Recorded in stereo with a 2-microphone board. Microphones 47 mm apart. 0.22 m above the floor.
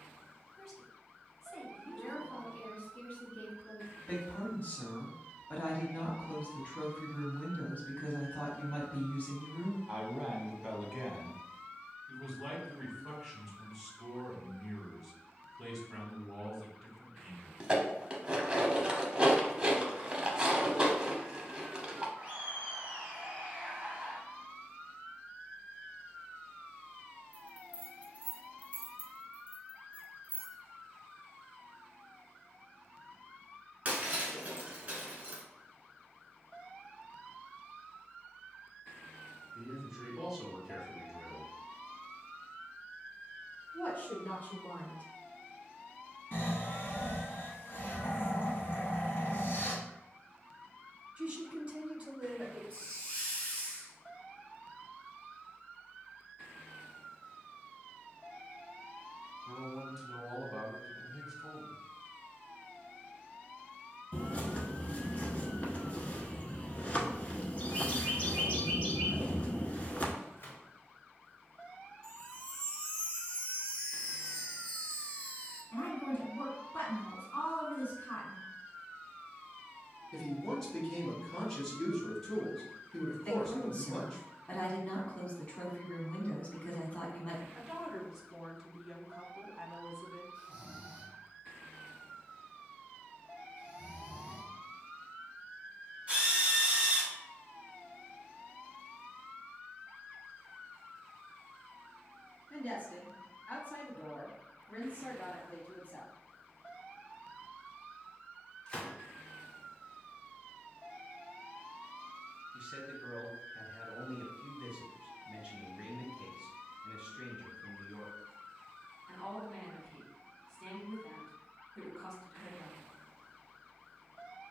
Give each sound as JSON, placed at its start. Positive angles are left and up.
{"t": 0.6, "sound": "a woman speaking", "side_deg": 10, "distance_m": 1.0}
{"t": 1.9, "sound": "a woman speaking", "side_deg": 30, "distance_m": 1.9}
{"t": 4.1, "sound": "a woman speaking", "side_deg": 35, "distance_m": 1.9}
{"t": 9.9, "sound": "a man speaking", "side_deg": -25, "distance_m": 1.1}
{"t": 12.1, "sound": "a man speaking", "side_deg": -5, "distance_m": 1.5}
{"t": 17.6, "sound": "dishes clattering", "side_deg": -20, "distance_m": 0.7}
{"t": 22.2, "sound": "laughter", "side_deg": -25, "distance_m": 1.4}
{"t": 27.3, "sound": "a bell", "side_deg": -35, "distance_m": 0.5}
{"t": 33.9, "sound": "breaking glass", "side_deg": -30, "distance_m": 1.3}
{"t": 39.5, "sound": "a man speaking", "side_deg": -5, "distance_m": 1.7}
{"t": 43.7, "sound": "a woman speaking", "side_deg": 40, "distance_m": 1.5}
{"t": 46.3, "sound": "snoring", "side_deg": 55, "distance_m": 1.1}
{"t": 51.2, "sound": "a woman speaking", "side_deg": -25, "distance_m": 1.3}
{"t": 52.7, "sound": "a hiss", "side_deg": 25, "distance_m": 1.7}
{"t": 59.5, "sound": "a man speaking", "side_deg": 0, "distance_m": 1.0}
{"t": 64.1, "sound": "a bird", "side_deg": 35, "distance_m": 0.8}
{"t": 70.4, "sound": "a gunshot", "side_deg": 55, "distance_m": 1.3}
{"t": 72.0, "sound": "a chime", "side_deg": 15, "distance_m": 1.9}
{"t": 75.7, "sound": "a woman speaking", "side_deg": 45, "distance_m": 2.0}
{"t": 80.1, "sound": "a man speaking", "side_deg": 10, "distance_m": 1.1}
{"t": 83.2, "sound": "a woman speaking", "side_deg": 30, "distance_m": 1.4}
{"t": 87.5, "sound": "a woman speaking", "side_deg": -5, "distance_m": 1.1}
{"t": 90.3, "sound": "snoring", "side_deg": -20, "distance_m": 1.1}
{"t": 96.1, "sound": "a drill", "side_deg": -30, "distance_m": 1.2}
{"t": 102.5, "sound": "a woman speaking", "side_deg": 35, "distance_m": 1.4}
{"t": 108.7, "sound": "a gunshot", "side_deg": 20, "distance_m": 1.3}
{"t": 112.5, "sound": "a man speaking", "side_deg": -25, "distance_m": 1.6}
{"t": 119.1, "sound": "a woman speaking", "side_deg": 10, "distance_m": 1.3}